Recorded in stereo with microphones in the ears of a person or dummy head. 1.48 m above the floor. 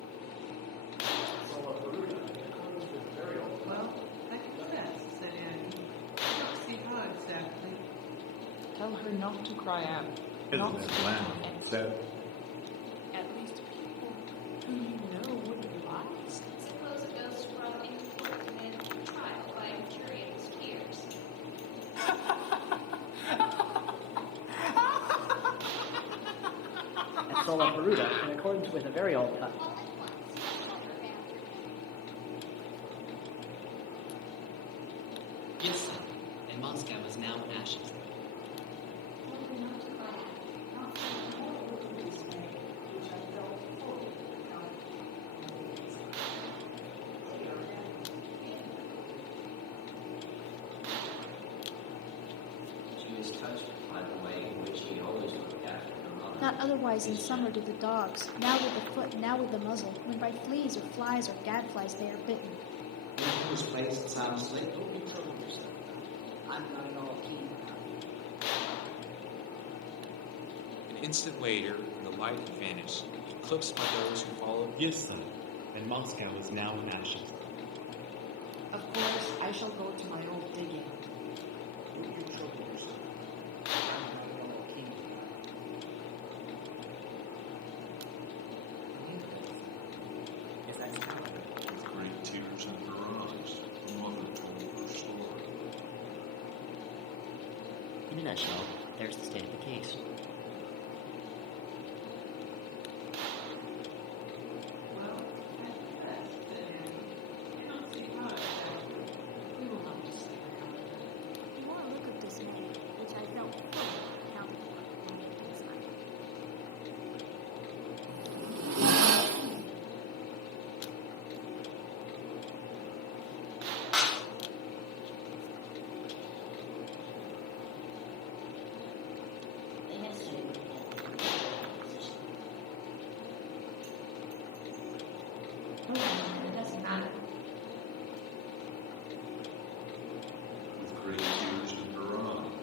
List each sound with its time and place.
1.3 s a man speaking: 15° right (ahead or behind), 1.8 m; by 4.7 s centre (ahead or behind), 3.5 m
3.6 s a woman speaking: 45° right (ahead or behind), 0.9 m
8.8 s a woman speaking: 20° left (ahead or behind), 0.9 m
10.5 s a man speaking: 10° right (ahead or behind), 0.9 m
13.1 s a woman speaking: 70° left (ahead or behind), 0.8 m
16.5 s a woman speaking: 85° left, 4.5 m
22.0 s laughter: 65° left (ahead or behind), 0.9 m
27.3 s a man speaking: 10° left (ahead or behind), 0.6 m
29.6 s a woman speaking: 40° left (ahead or behind), 1.7 m
35.6 s a man speaking: 65° left (ahead or behind), 1.6 m
39.2 s a woman speaking: 30° right (ahead or behind), 3.5 m
41.3 s a woman speaking: 50° left (ahead or behind), 4 m
47.2 s a woman speaking: 50° right (ahead or behind), 3 m
53.0 s a man speaking: 70° left (ahead or behind), 5.5 m
56.4 s a woman speaking: 70° left (ahead or behind), 0.5 m
63.2 s a man speaking: 60° right (ahead or behind), 2.0 m
64.7 s a man speaking: 25° right (ahead or behind), 1.6 m
70.9 s a man speaking: 65° left (ahead or behind), 1.0 m
74.8 s a man speaking: 40° right (ahead or behind), 0.8 m
78.7 s a woman speaking: 35° right (ahead or behind), 0.6 m
81.9 s a man speaking: 40° right (ahead or behind), 0.9 m
88.9 s a man speaking: 60° right (ahead or behind), 0.6 m
91.7 s a man speaking: 75° right (ahead or behind), 1.1 m
98.1 s a man speaking: 35° left (ahead or behind), 0.6 m
104.9 s a woman speaking: 70° right (ahead or behind), 1.5 m
109.6 s a woman speaking: 20° left (ahead or behind), 1.8 m
111.6 s a woman speaking: 60° right (ahead or behind), 0.6 m
118.1 s a zipper: 65° right (ahead or behind), 0.7 m
123.9 s a clap: 5° right (ahead or behind), 3.5 m
129.9 s a man speaking: 30° left (ahead or behind), 2 m
135.9 s a woman speaking: 50° right (ahead or behind), 1.9 m
140.8 s a man speaking: 60° right (ahead or behind), 1.8 m